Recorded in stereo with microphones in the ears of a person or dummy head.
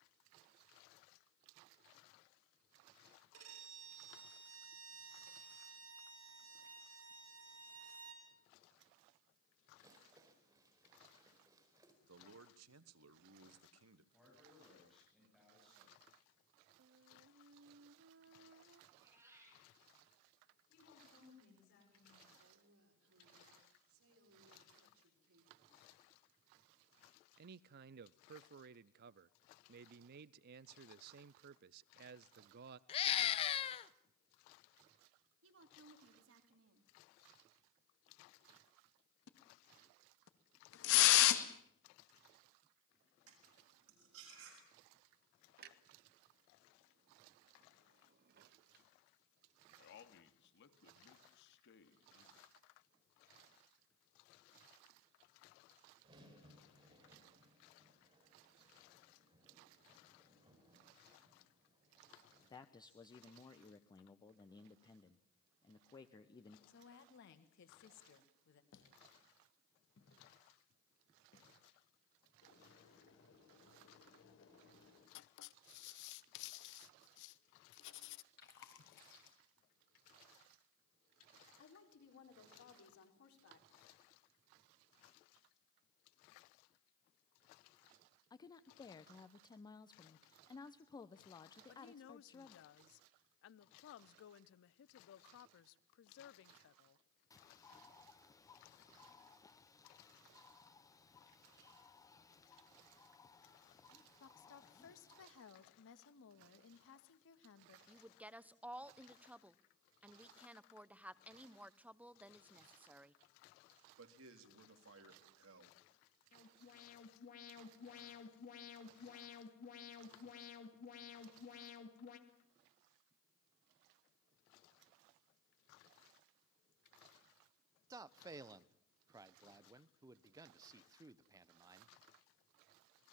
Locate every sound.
3.3 s a violin: 85° right, 6.5 m
9.8 s a rattle: 20° right (ahead or behind), 4.5 m
12.0 s a man speaking: 85° right, 1.3 m
14.1 s a man speaking: centre (ahead or behind), 10 m
16.8 s a flute: 65° right (ahead or behind), 0.9 m
18.9 s a cat meowing: 15° right (ahead or behind), 6.5 m
20.7 s a woman speaking: 75° left (ahead or behind), 9 m
22.4 s a woman speaking: 85° right, 6 m
27.4 s a man speaking: 55° right (ahead or behind), 0.5 m
32.9 s a scream: 30° left (ahead or behind), 1.3 m
35.4 s a woman speaking: 75° right (ahead or behind), 2.5 m
39.3 s a splash: 75° left (ahead or behind), 1.8 m
43.3 s cutlery clinking: 85° right, 6 m
45.6 s a clunk: 60° right (ahead or behind), 1.6 m
49.8 s a man speaking: 65° left (ahead or behind), 2.5 m
56.0 s a crack: 30° right (ahead or behind), 7 m
62.4 s a man speaking: 25° left (ahead or behind), 0.9 m
66.7 s a woman speaking: 70° left (ahead or behind), 2 m
68.7 s footsteps: 65° left (ahead or behind), 4.5 m
72.4 s boiling: 70° left (ahead or behind), 6.5 m
75.2 s writing: 65° left (ahead or behind), 0.9 m
78.4 s chewing: 60° left (ahead or behind), 3 m
81.6 s a woman speaking: 75° left (ahead or behind), 4 m
88.3 s a woman speaking: 25° left (ahead or behind), 0.8 m
91.7 s a woman speaking: 70° left (ahead or behind), 0.7 m
97.3 s a bird: 20° left (ahead or behind), 1.0 m
104.2 s a woman speaking: 75° left (ahead or behind), 1.7 m
107.9 s a woman speaking: 5° right (ahead or behind), 0.7 m
114.0 s a man speaking: 85° right, 3 m
116.3 s an alarm: 50° left (ahead or behind), 3 m
127.9 s a man speaking: 20° right (ahead or behind), 0.8 m